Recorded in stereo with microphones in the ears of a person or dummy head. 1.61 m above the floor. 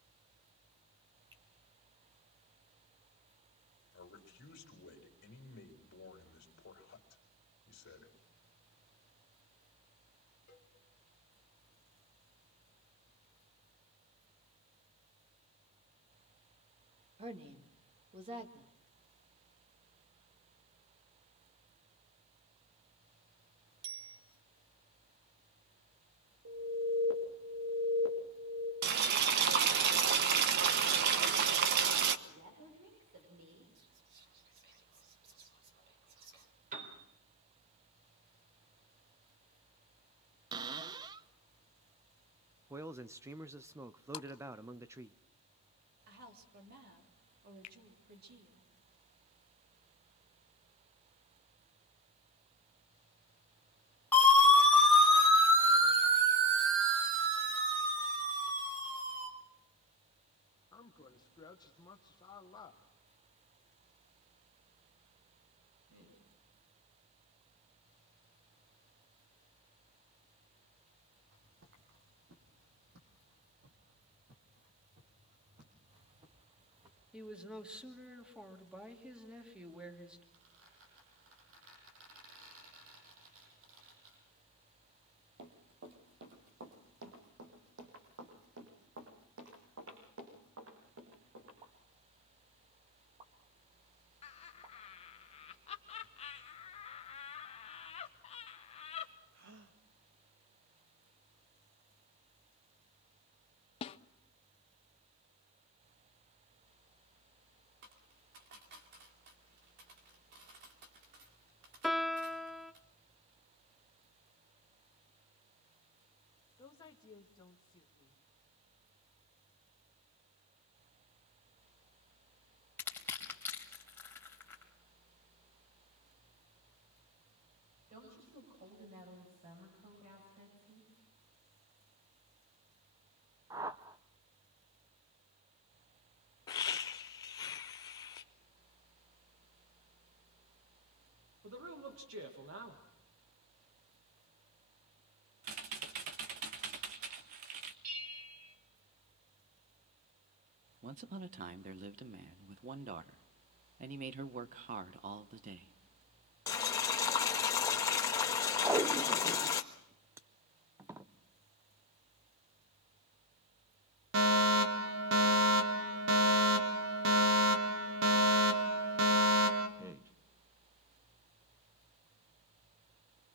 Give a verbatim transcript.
I refuse to wed any maid born in this poor hut, he said. Her name was Agnes. Oils and streamers of smoke floated about among the trees. A house for man, or a jewel for Geo. I'm going to scratch as much as I like. He was no sooner informed by his nephew where his... Those ideas don't suit me. Don't you feel cold in that old summer coat, asked Betsy? Well, the room looks cheerful now. Once upon a time, there lived a man with one daughter, and he made her work hard all the day.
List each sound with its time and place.
1.3 s a finger snap: 25° right (ahead or behind), 3 m
3.9 s a man speaking: 60° left (ahead or behind), 3.5 m
10.5 s a cowbell: 45° left (ahead or behind), 1.6 m
17.2 s a woman speaking: 35° right (ahead or behind), 2.5 m
23.8 s a bicycle bell: 65° right (ahead or behind), 4 m
26.4 s an alarm: 75° right (ahead or behind), 3.5 m
28.8 s boiling: 60° right (ahead or behind), 1.3 m
32.3 s a woman speaking: 80° right, 6 m
33.8 s whispering: 60° right (ahead or behind), 5 m
36.7 s a piano: 45° right (ahead or behind), 4 m
40.5 s a cupboard door: 25° right (ahead or behind), 0.8 m
42.7 s a man speaking: 15° right (ahead or behind), 0.6 m
44.1 s a splash: 35° left (ahead or behind), 2.5 m
46.1 s a woman speaking: 60° right (ahead or behind), 3.5 m
47.6 s a finger snap: 40° left (ahead or behind), 0.7 m
54.1 s a siren: 10° left (ahead or behind), 3.5 m; by 59.3 s 45° right (ahead or behind), 5 m
60.7 s a man speaking: 25° left (ahead or behind), 1.7 m
65.9 s a man speaking: 85° right, 8.5 m
71.3 s footsteps: 65° right (ahead or behind), 4.5 m; by 77.0 s 25° right (ahead or behind), 5 m
77.1 s a woman speaking: 5° right (ahead or behind), 2.5 m
80.3 s a squeak: 80° right, 7.5 m
85.4 s running footsteps: 55° right (ahead or behind), 3 m; by 91.5 s 75° right (ahead or behind), 7.5 m
91.6 s a pop: 30° right (ahead or behind), 1.9 m
94.2 s laughter: 35° left (ahead or behind), 1.7 m
99.3 s a gasp: 70° right (ahead or behind), 2.0 m
103.8 s a snare drum: 35° left (ahead or behind), 0.8 m
107.8 s a dropped coin: 50° right (ahead or behind), 1.8 m
111.8 s a piano: centre (ahead or behind), 0.6 m
116.6 s a woman speaking: 25° left (ahead or behind), 2 m
122.8 s crushing: 15° left (ahead or behind), 3 m
127.9 s a woman speaking: 40° right (ahead or behind), 6.5 m
133.5 s a whoosh: 20° right (ahead or behind), 0.6 m
136.5 s laughter: 25° left (ahead or behind), 0.6 m
141.4 s a man speaking: 80° right, 2 m
145.4 s typing on a keyboard: 45° right (ahead or behind), 0.9 m
147.8 s a bell: 50° right (ahead or behind), 5 m
150.8 s a man speaking: 45° right (ahead or behind), 1.1 m
156.5 s boiling: 20° left (ahead or behind), 1.2 m
158.6 s tape being pulled: 15° right (ahead or behind), 0.5 m
164.1 s a fire alarm: 70° right (ahead or behind), 2.0 m
169.8 s a man speaking: 15° right (ahead or behind), 1.0 m